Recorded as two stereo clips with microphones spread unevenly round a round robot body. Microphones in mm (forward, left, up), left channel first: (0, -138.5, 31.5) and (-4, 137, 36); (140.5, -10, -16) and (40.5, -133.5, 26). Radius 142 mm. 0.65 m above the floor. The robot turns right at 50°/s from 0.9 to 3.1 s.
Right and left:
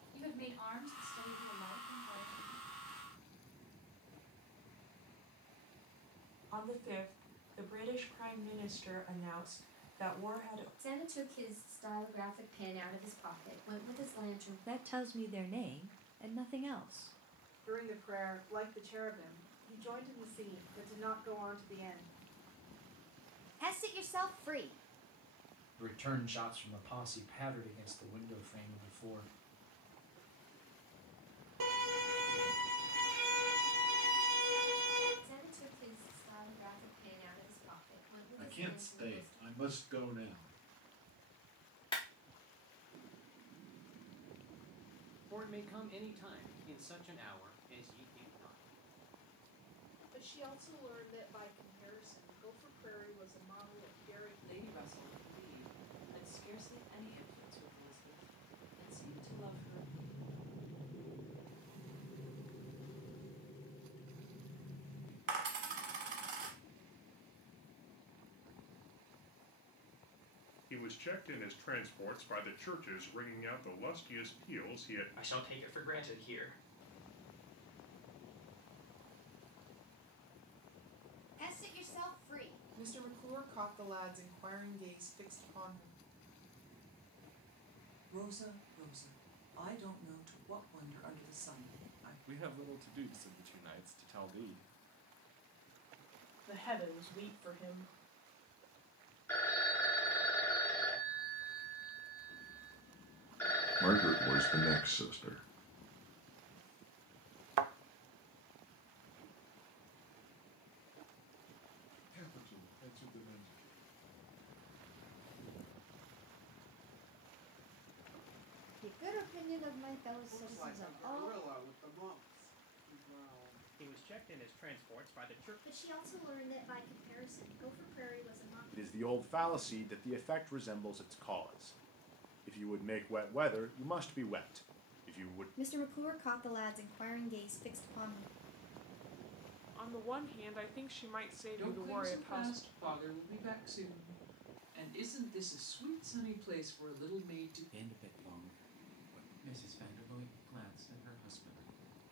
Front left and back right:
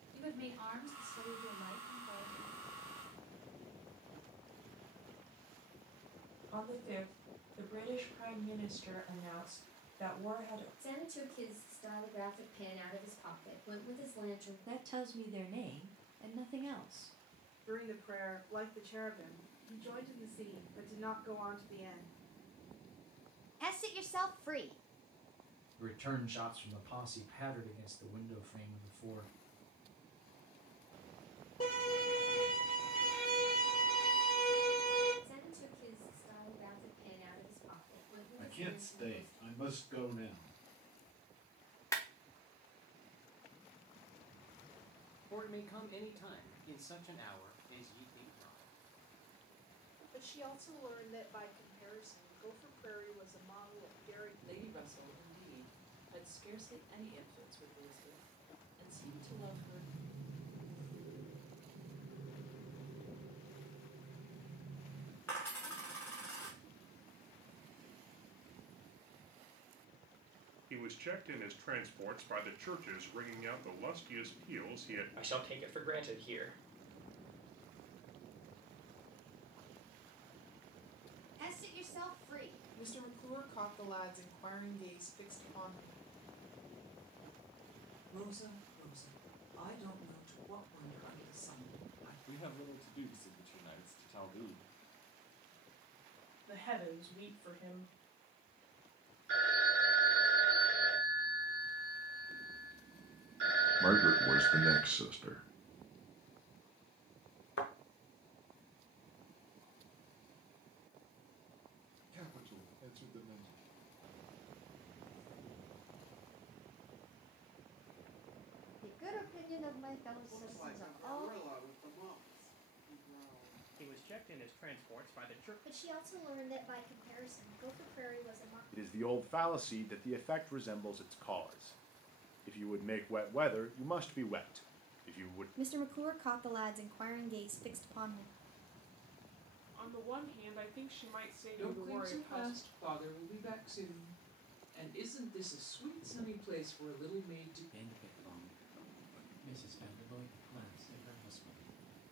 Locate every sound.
0.1 s a woman speaking: 145° right, 2 m; by 2.6 s 60° right, 2 m
6.5 s a woman speaking: 140° left, 2.5 m
10.8 s a woman speaking: 120° left, 2 m
14.7 s a woman speaking: 165° left, 0.5 m
17.7 s a woman speaking: 170° left, 1.6 m
23.6 s a woman speaking: 15° left, 0.6 m
25.8 s a man speaking: 155° left, 3 m
31.6 s a violin: 110° left, 1.3 m
35.2 s a woman speaking: 160° left, 3 m
38.4 s a man speaking: 95° left, 1.6 m
41.9 s a clap: 15° right, 1.1 m
45.3 s a man speaking: 5° left, 1.1 m
50.1 s a woman speaking: 25° right, 1.9 m
54.4 s a woman speaking: 65° right, 2.5 m
58.8 s breathing: 160° right, 0.7 m
65.3 s a dropped coin: 140° left, 1.0 m
70.7 s a man speaking: 125° right, 0.9 m
75.2 s a man speaking: 70° right, 2 m
81.4 s a woman speaking: 150° right, 1.3 m
82.8 s a woman speaking: 20° left, 1.2 m
88.1 s a woman speaking: 125° left, 1.6 m
92.3 s a man speaking: 70° left, 0.8 m
96.5 s a woman speaking: 175° right, 1.8 m
99.3 s a phone ringing: 170° right, 0.8 m
103.8 s a man speaking: 20° right, 0.7 m
107.6 s a thud: 85° left, 0.5 m
112.1 s a man speaking: 65° right, 1.0 m
118.8 s a woman speaking: 80° left, 0.5 m
120.3 s a woman speaking: 115° left, 1.7 m
123.8 s a man speaking: 5° right, 0.7 m
125.7 s a woman speaking: 90° right, 1.4 m
128.7 s a man speaking: straight ahead, 0.6 m
135.6 s a woman speaking: 80° right, 0.5 m
139.8 s a woman speaking: straight behind, 0.6 m
141.6 s a woman speaking: 120° left, 1.8 m
147.7 s a man speaking: 80° left, 0.5 m
149.4 s a woman speaking: 95° left, 1.7 m